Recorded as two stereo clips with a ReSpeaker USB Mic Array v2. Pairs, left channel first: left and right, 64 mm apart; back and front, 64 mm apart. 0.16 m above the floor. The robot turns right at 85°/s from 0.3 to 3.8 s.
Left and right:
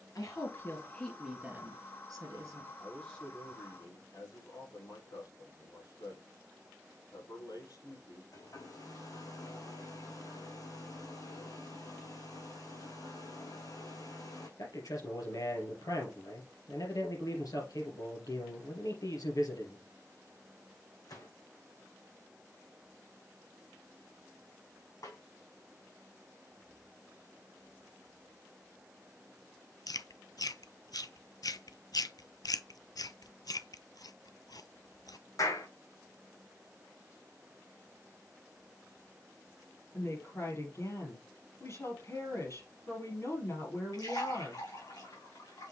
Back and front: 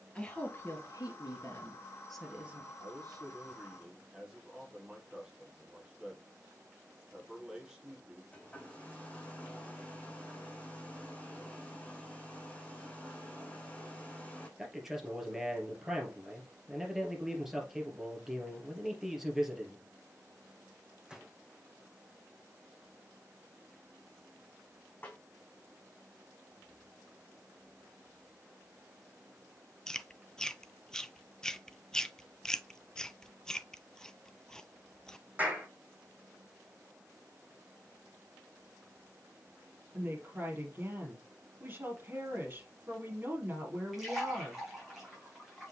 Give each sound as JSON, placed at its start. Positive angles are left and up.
{"t": 0.1, "sound": "a woman speaking", "azimuth_deg": 105, "distance_m": 3.5}
{"t": 2.8, "sound": "a man speaking", "azimuth_deg": -10, "distance_m": 5.0}
{"t": 8.3, "sound": "a hair dryer", "azimuth_deg": 110, "distance_m": 5.0}
{"t": 14.6, "sound": "a man speaking", "azimuth_deg": 85, "distance_m": 3.0}
{"t": 21.0, "sound": "a gunshot", "azimuth_deg": 75, "distance_m": 4.0}
{"t": 25.0, "sound": "a snare drum", "azimuth_deg": 115, "distance_m": 4.0}
{"t": 29.9, "sound": "chewing", "azimuth_deg": 100, "distance_m": 0.5}
{"t": 35.4, "sound": "a clap", "azimuth_deg": 65, "distance_m": 6.0}
{"t": 39.9, "sound": "a woman speaking", "azimuth_deg": 50, "distance_m": 5.0}
{"t": 43.9, "sound": "a splash", "azimuth_deg": 85, "distance_m": 4.0}